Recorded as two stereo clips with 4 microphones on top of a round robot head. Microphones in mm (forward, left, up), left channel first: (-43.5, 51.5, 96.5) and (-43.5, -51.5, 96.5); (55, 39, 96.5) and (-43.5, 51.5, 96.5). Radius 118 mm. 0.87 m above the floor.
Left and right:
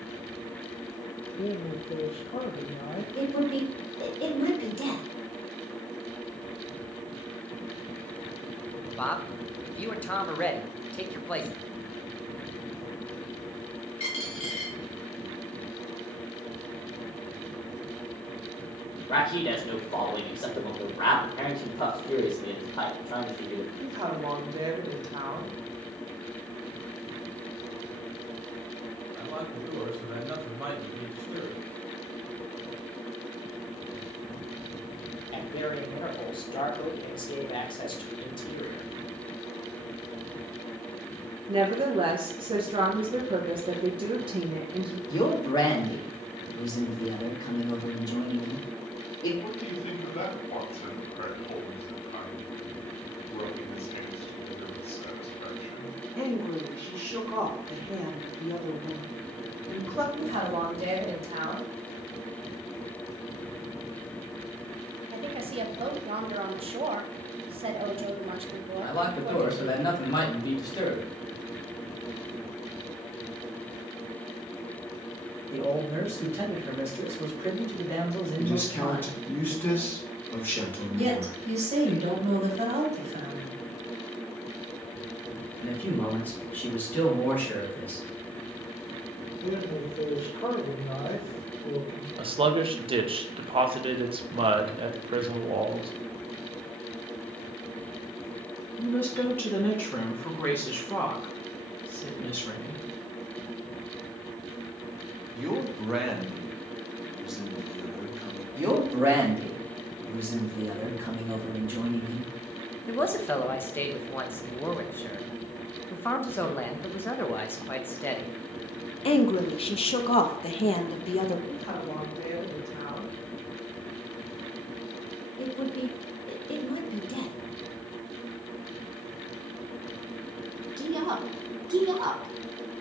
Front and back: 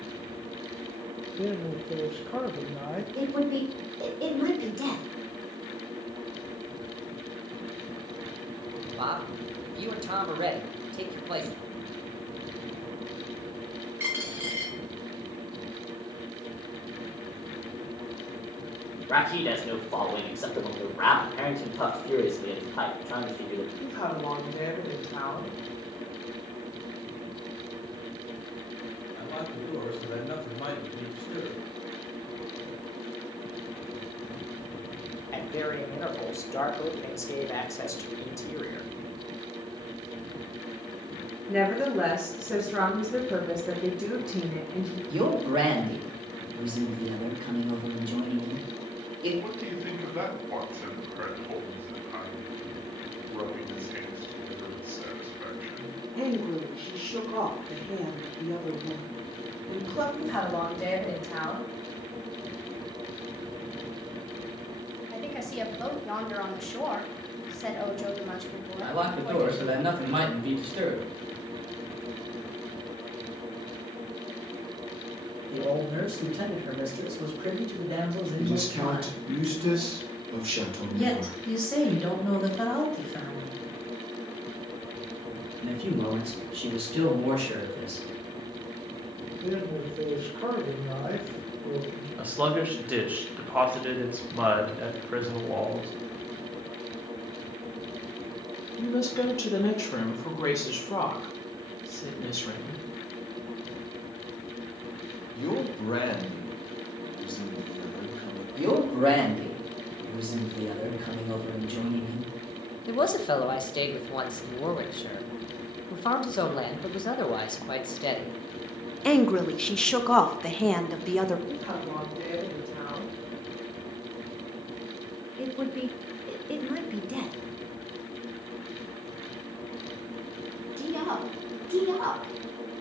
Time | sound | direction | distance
1.4 | a man speaking | 80° left | 0.5 m
3.1 | a woman speaking | 125° left | 2.0 m
9.0 | a man speaking | 165° left | 0.9 m
14.0 | a dropped coin | 105° left | 0.8 m
19.1 | a man speaking | 50° left | 1.3 m
23.8 | a woman speaking | 45° right | 1.1 m
29.1 | a man speaking | 25° right | 1.5 m
35.3 | a man speaking | 50° left | 1.0 m
41.5 | a woman speaking | 110° right | 1.0 m
45.1 | a man speaking | 140° left | 1.9 m
49.4 | a man speaking | 105° left | 1.7 m
56.2 | a woman speaking | 170° left | 2.5 m
60.2 | a woman speaking | 100° right | 1.8 m
65.1 | a woman speaking | 95° right | 0.9 m
68.8 | a man speaking | 140° left | 1.7 m
75.5 | a man speaking | 155° left | 2.5 m
78.4 | a man speaking | 160° left | 2.5 m
81.0 | a woman speaking | 90° right | 1.8 m
85.6 | a man speaking | 160° left | 2.5 m
89.4 | a man speaking | 130° left | 2.5 m
92.2 | a man speaking | 115° right | 0.8 m
98.8 | a woman speaking | 30° left | 1.0 m
105.3 | a man speaking | 5° right | 1.2 m
108.5 | a man speaking | 160° right | 1.5 m
112.9 | a man speaking | 25° left | 0.7 m
119.0 | a woman speaking | 75° left | 0.7 m
121.5 | a woman speaking | 145° left | 1.9 m
125.4 | a woman speaking | 100° left | 0.9 m
130.8 | a woman speaking | 125° right | 0.9 m